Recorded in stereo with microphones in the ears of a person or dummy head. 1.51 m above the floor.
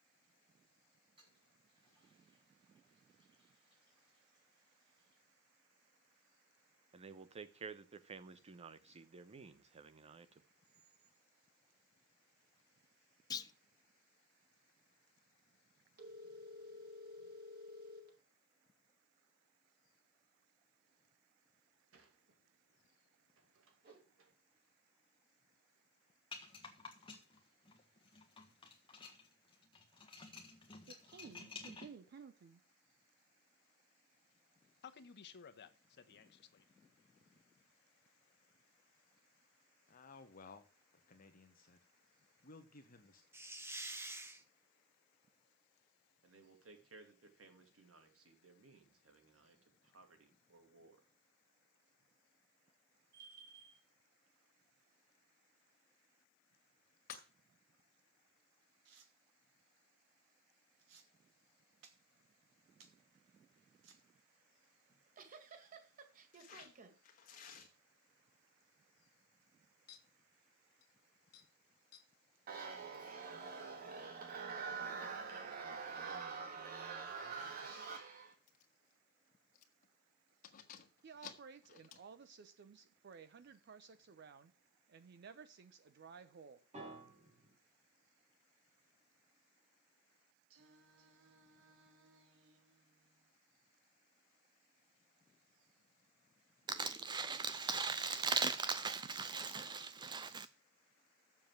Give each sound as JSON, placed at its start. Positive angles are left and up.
{"t": 1.2, "sound": "a toilet flushing", "side_deg": -20, "distance_m": 5.0}
{"t": 6.9, "sound": "a man speaking", "side_deg": -30, "distance_m": 0.9}
{"t": 10.6, "sound": "a squeak", "side_deg": -60, "distance_m": 1.5}
{"t": 13.3, "sound": "a clunk", "side_deg": 20, "distance_m": 1.0}
{"t": 16.0, "sound": "a phone ringing", "side_deg": -65, "distance_m": 4.0}
{"t": 21.9, "sound": "a sliding door", "side_deg": -85, "distance_m": 2.5}
{"t": 23.8, "sound": "a whoosh", "side_deg": -45, "distance_m": 5.0}
{"t": 26.3, "sound": "a rattle", "side_deg": 30, "distance_m": 1.6}
{"t": 30.9, "sound": "a woman speaking", "side_deg": -50, "distance_m": 1.0}
{"t": 34.8, "sound": "a man speaking", "side_deg": 65, "distance_m": 1.1}
{"t": 39.9, "sound": "a man speaking", "side_deg": 55, "distance_m": 1.1}
{"t": 43.3, "sound": "a hiss", "side_deg": -5, "distance_m": 0.5}
{"t": 46.2, "sound": "a man speaking", "side_deg": -85, "distance_m": 2.5}
{"t": 53.1, "sound": "a bell", "side_deg": -50, "distance_m": 2.5}
{"t": 57.1, "sound": "breaking glass", "side_deg": 55, "distance_m": 2.0}
{"t": 58.9, "sound": "tearing paper", "side_deg": -60, "distance_m": 1.2}
{"t": 64.9, "sound": "a giggle", "side_deg": -55, "distance_m": 2.5}
{"t": 66.3, "sound": "tearing paper", "side_deg": 55, "distance_m": 1.7}
{"t": 69.9, "sound": "a clink", "side_deg": 60, "distance_m": 1.6}
{"t": 72.5, "sound": "a zipper", "side_deg": -45, "distance_m": 1.8}
{"t": 78.5, "sound": "keys jangling", "side_deg": 50, "distance_m": 1.5}
{"t": 81.0, "sound": "a woman speaking", "side_deg": -50, "distance_m": 1.1}
{"t": 86.7, "sound": "a piano", "side_deg": -30, "distance_m": 4.5}
{"t": 90.5, "sound": "singing", "side_deg": -70, "distance_m": 1.6}
{"t": 96.7, "sound": "crushing", "side_deg": -20, "distance_m": 0.5}